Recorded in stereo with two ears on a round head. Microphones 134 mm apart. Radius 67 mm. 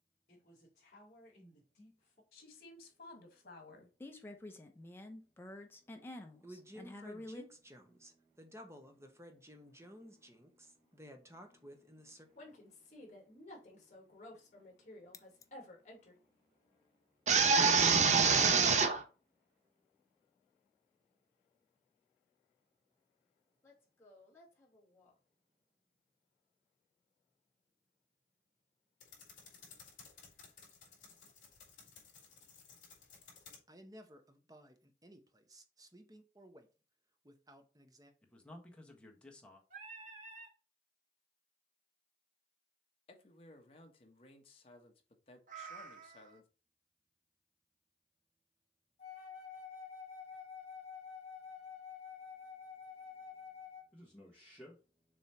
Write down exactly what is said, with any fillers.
It was a tower in the deep forest. She seems fond of flowers. These represent men, birds, and animals. It was Jim and have Fred a relig- Jinx Jones, the double of the Fred Jim Jones Jinx they had talked with in the circus. One can see that nothing so gross or material has ever entered. Let's go. Let's have a walk. I never abide in any place, sleeping or waking, without an exam. It was not because of your dishonor. Everywhere around him reigned silence, but that charming silence. It is no ship.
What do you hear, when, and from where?
0.3 s a man speaking: 55° left (ahead or behind), 2.5 m
2.3 s a woman speaking: 65° left (ahead or behind), 2 m
4.0 s a woman speaking: 15° left (ahead or behind), 0.8 m
6.4 s a woman speaking: 20° right (ahead or behind), 1.1 m
12.3 s a woman speaking: 50° left (ahead or behind), 2.5 m
15.1 s scissors: 20° left (ahead or behind), 0.5 m
17.3 s a scream: 50° right (ahead or behind), 0.9 m
23.6 s a woman speaking: 15° left (ahead or behind), 2.5 m
29.0 s typing on a keyboard: 55° left (ahead or behind), 3.5 m
33.7 s a man speaking: 25° right (ahead or behind), 0.8 m
38.2 s a man speaking: 5° left (ahead or behind), 1.4 m
39.7 s singing: 55° right (ahead or behind), 1.4 m
43.1 s a man speaking: 40° left (ahead or behind), 1.3 m
45.5 s a cat meowing: 55° right (ahead or behind), 1.0 m
49.0 s a flute: 40° left (ahead or behind), 4 m
53.9 s a man speaking: 5° left (ahead or behind), 1.6 m